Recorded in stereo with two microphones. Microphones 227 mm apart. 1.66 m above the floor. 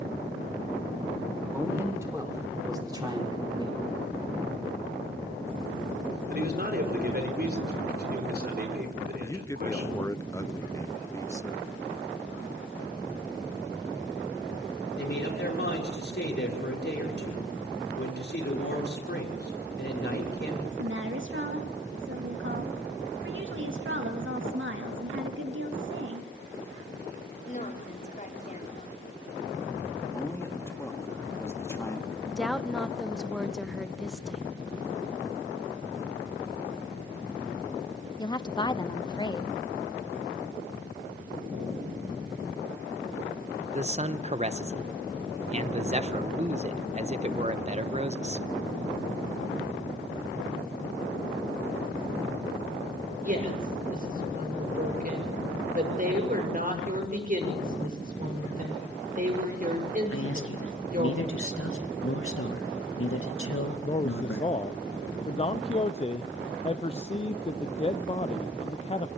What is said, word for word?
Only twelve was the triangle minimum. But he was not able to give any reason for continuing a Sunday paper that answers the question. You give me a word other than pizza. They made up their minds to stay there for a day or two, went to see the warm springs, and at night again. The matter, Estralla? Sylvia called. For usually Estralla was all smiles and had a good deal to say. Nonsense, cried Danny. Only at twelve was the triangle. Doubt not those words are heard this day. You'll have to buy them, I'm afraid. The sun caresses it, and the zephyr woos it as if it were a bed of roses. Yes, Missus Wilmer broke in, but they were not your beginnings, Missus Wilmerton. They were your instruments. Your neither did stuff nor starve, neither did chill nor burn. For Don Quixote had perceived that the dead body of the catapult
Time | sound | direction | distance
1.5 | a man speaking | 10° right (ahead or behind) | 6.5 m
6.3 | a man speaking | 45° right (ahead or behind) | 4 m
9.2 | a man speaking | 15° left (ahead or behind) | 0.8 m
15.0 | a man speaking | 50° left (ahead or behind) | 6 m
20.6 | a woman speaking | 60° right (ahead or behind) | 2 m
27.5 | a woman speaking | 35° left (ahead or behind) | 3.5 m
30.1 | a man speaking | 10° left (ahead or behind) | 2.5 m
32.3 | a woman speaking | centre (ahead or behind) | 1.2 m
38.2 | a woman speaking | 20° left (ahead or behind) | 0.8 m
43.7 | a man speaking | 30° right (ahead or behind) | 0.9 m
53.2 | a woman speaking | 40° right (ahead or behind) | 6.5 m
60.1 | a man speaking | 65° left (ahead or behind) | 2 m
63.8 | a man speaking | 25° left (ahead or behind) | 0.6 m